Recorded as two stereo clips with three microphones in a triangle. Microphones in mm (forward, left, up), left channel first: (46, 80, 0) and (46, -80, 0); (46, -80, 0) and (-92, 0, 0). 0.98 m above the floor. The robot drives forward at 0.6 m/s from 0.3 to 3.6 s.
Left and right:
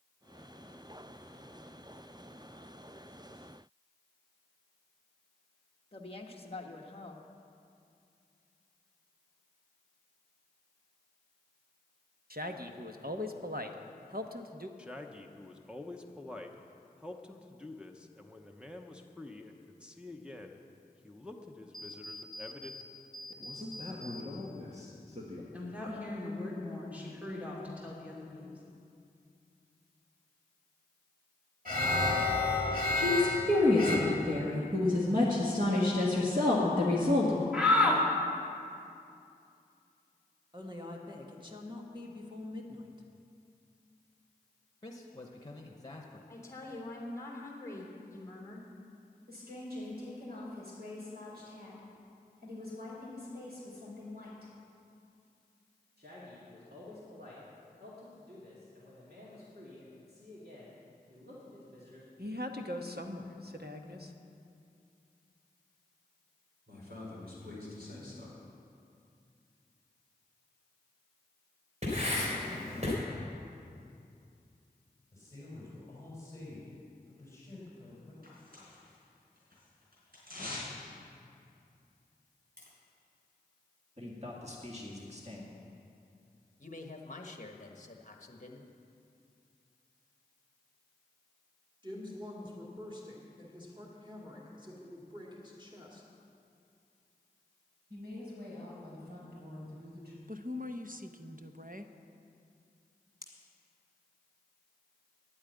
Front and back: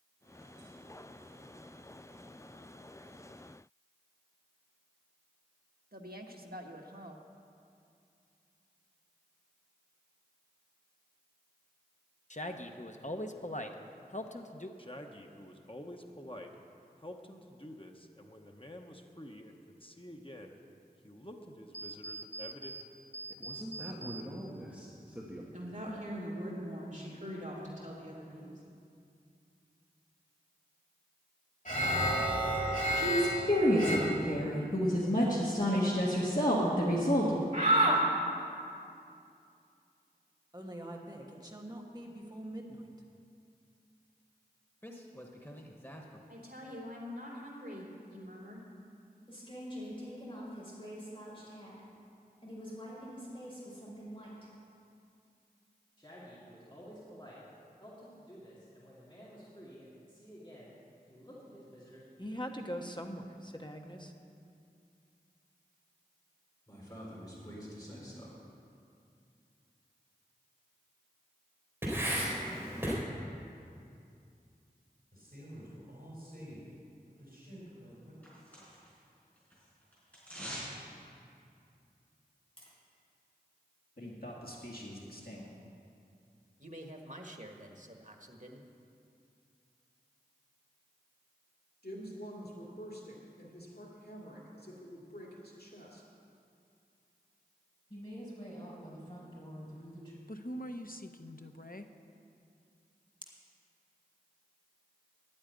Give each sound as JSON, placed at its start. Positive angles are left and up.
{"t": 5.9, "sound": "a woman speaking", "azimuth_deg": 140, "distance_m": 1.2}
{"t": 12.3, "sound": "a man speaking", "azimuth_deg": -70, "distance_m": 0.9}
{"t": 14.8, "sound": "a man speaking", "azimuth_deg": -10, "distance_m": 0.9}
{"t": 21.7, "sound": "an alarm clock", "azimuth_deg": 0, "distance_m": 1.3}
{"t": 23.3, "sound": "a man speaking", "azimuth_deg": -130, "distance_m": 1.3}
{"t": 25.5, "sound": "a woman speaking", "azimuth_deg": -170, "distance_m": 2.5}
{"t": 31.6, "sound": "an alarm", "azimuth_deg": -65, "distance_m": 3.0}
{"t": 33.0, "sound": "a woman speaking", "azimuth_deg": -60, "distance_m": 1.6}
{"t": 37.5, "sound": "a shout", "azimuth_deg": -175, "distance_m": 2.5}
{"t": 40.5, "sound": "a woman speaking", "azimuth_deg": -145, "distance_m": 1.5}
{"t": 44.8, "sound": "a man speaking", "azimuth_deg": 35, "distance_m": 1.0}
{"t": 46.3, "sound": "a woman speaking", "azimuth_deg": 160, "distance_m": 3.0}
{"t": 49.3, "sound": "a woman speaking", "azimuth_deg": -85, "distance_m": 5.0}
{"t": 56.0, "sound": "a man speaking", "azimuth_deg": -90, "distance_m": 2.5}
{"t": 62.2, "sound": "a woman speaking", "azimuth_deg": -95, "distance_m": 1.0}
{"t": 66.7, "sound": "a man speaking", "azimuth_deg": -95, "distance_m": 4.0}
{"t": 71.8, "sound": "writing", "azimuth_deg": -135, "distance_m": 3.0}
{"t": 75.1, "sound": "a man speaking", "azimuth_deg": 165, "distance_m": 4.5}
{"t": 78.2, "sound": "tearing paper", "azimuth_deg": -110, "distance_m": 4.5}
{"t": 82.6, "sound": "tapping", "azimuth_deg": -85, "distance_m": 2.5}
{"t": 84.0, "sound": "a man speaking", "azimuth_deg": -45, "distance_m": 1.9}
{"t": 86.6, "sound": "a man speaking", "azimuth_deg": 120, "distance_m": 1.2}
{"t": 91.8, "sound": "a woman speaking", "azimuth_deg": -30, "distance_m": 2.5}
{"t": 97.9, "sound": "a woman speaking", "azimuth_deg": -90, "distance_m": 5.0}
{"t": 100.3, "sound": "a woman speaking", "azimuth_deg": -60, "distance_m": 0.7}
{"t": 103.2, "sound": "a pop", "azimuth_deg": -155, "distance_m": 1.6}